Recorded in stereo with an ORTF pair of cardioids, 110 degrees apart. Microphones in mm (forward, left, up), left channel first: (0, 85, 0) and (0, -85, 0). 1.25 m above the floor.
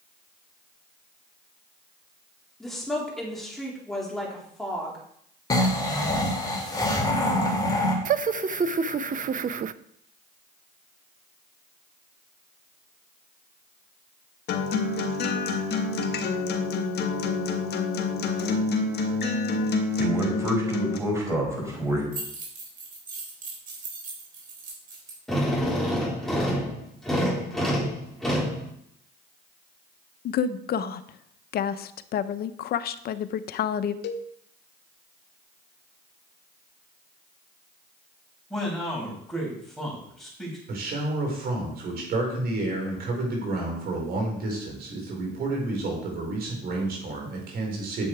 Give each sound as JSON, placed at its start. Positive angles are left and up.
{"t": 2.6, "sound": "a woman speaking", "azimuth_deg": 0, "distance_m": 3.5}
{"t": 5.5, "sound": "snoring", "azimuth_deg": 20, "distance_m": 3.0}
{"t": 8.1, "sound": "laughter", "azimuth_deg": -50, "distance_m": 0.6}
{"t": 14.5, "sound": "a guitar", "azimuth_deg": 65, "distance_m": 1.4}
{"t": 20.0, "sound": "a man speaking", "azimuth_deg": -15, "distance_m": 5.5}
{"t": 22.1, "sound": "keys jangling", "azimuth_deg": -50, "distance_m": 4.5}
{"t": 25.3, "sound": "a drill", "azimuth_deg": 0, "distance_m": 3.5}
{"t": 30.2, "sound": "a woman speaking", "azimuth_deg": 60, "distance_m": 0.7}
{"t": 34.0, "sound": "a cowbell", "azimuth_deg": 70, "distance_m": 0.8}
{"t": 38.5, "sound": "a man speaking", "azimuth_deg": 0, "distance_m": 6.0}
{"t": 40.7, "sound": "a man speaking", "azimuth_deg": -60, "distance_m": 4.5}